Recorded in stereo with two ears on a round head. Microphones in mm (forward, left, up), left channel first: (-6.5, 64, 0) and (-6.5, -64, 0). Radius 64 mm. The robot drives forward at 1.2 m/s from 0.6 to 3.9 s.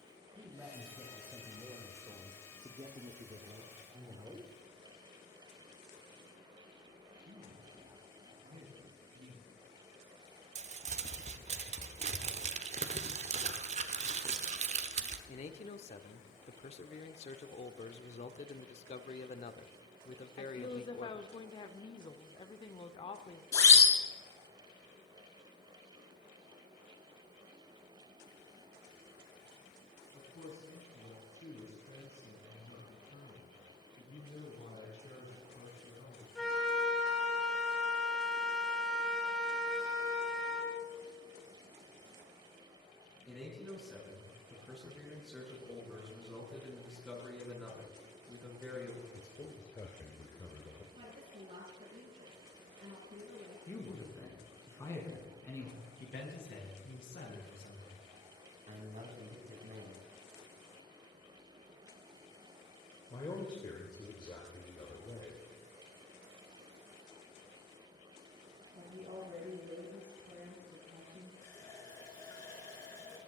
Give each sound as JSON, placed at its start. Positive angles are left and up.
{"t": 0.3, "sound": "a man speaking", "side_deg": -10, "distance_m": 3.0}
{"t": 7.2, "sound": "a man speaking", "side_deg": -65, "distance_m": 9.5}
{"t": 10.6, "sound": "crumpling", "side_deg": -50, "distance_m": 1.2}
{"t": 15.3, "sound": "a man speaking", "side_deg": 45, "distance_m": 1.0}
{"t": 20.4, "sound": "a woman speaking", "side_deg": 30, "distance_m": 1.2}
{"t": 23.5, "sound": "a siren", "side_deg": 25, "distance_m": 9.0}
{"t": 30.1, "sound": "a man speaking", "side_deg": 50, "distance_m": 4.5}
{"t": 36.4, "sound": "a flute", "side_deg": 5, "distance_m": 8.0}
{"t": 43.2, "sound": "a man speaking", "side_deg": 0, "distance_m": 6.0}
{"t": 49.1, "sound": "a man speaking", "side_deg": 25, "distance_m": 1.8}
{"t": 50.9, "sound": "a woman speaking", "side_deg": -45, "distance_m": 9.0}
{"t": 53.7, "sound": "a man speaking", "side_deg": 20, "distance_m": 6.0}
{"t": 56.0, "sound": "a man speaking", "side_deg": 70, "distance_m": 5.5}
{"t": 58.7, "sound": "a man speaking", "side_deg": -50, "distance_m": 4.0}
{"t": 63.1, "sound": "a man speaking", "side_deg": 30, "distance_m": 2.5}
{"t": 68.8, "sound": "a woman speaking", "side_deg": -40, "distance_m": 4.0}
{"t": 71.4, "sound": "a running tap", "side_deg": 25, "distance_m": 4.5}